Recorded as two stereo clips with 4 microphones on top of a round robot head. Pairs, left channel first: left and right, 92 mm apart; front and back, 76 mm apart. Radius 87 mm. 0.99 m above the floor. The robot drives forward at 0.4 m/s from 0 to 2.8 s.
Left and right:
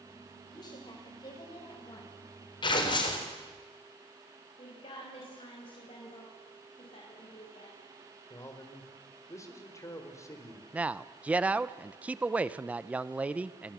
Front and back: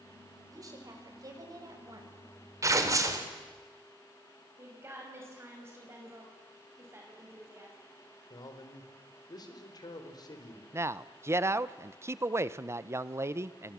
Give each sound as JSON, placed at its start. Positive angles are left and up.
{"t": 0.5, "sound": "a woman speaking", "azimuth_deg": 140, "distance_m": 6.0}
{"t": 2.6, "sound": "tearing paper", "azimuth_deg": 135, "distance_m": 3.0}
{"t": 4.6, "sound": "a woman speaking", "azimuth_deg": 125, "distance_m": 5.5}
{"t": 8.3, "sound": "a man speaking", "azimuth_deg": 30, "distance_m": 4.5}
{"t": 10.7, "sound": "a man speaking", "azimuth_deg": -155, "distance_m": 0.9}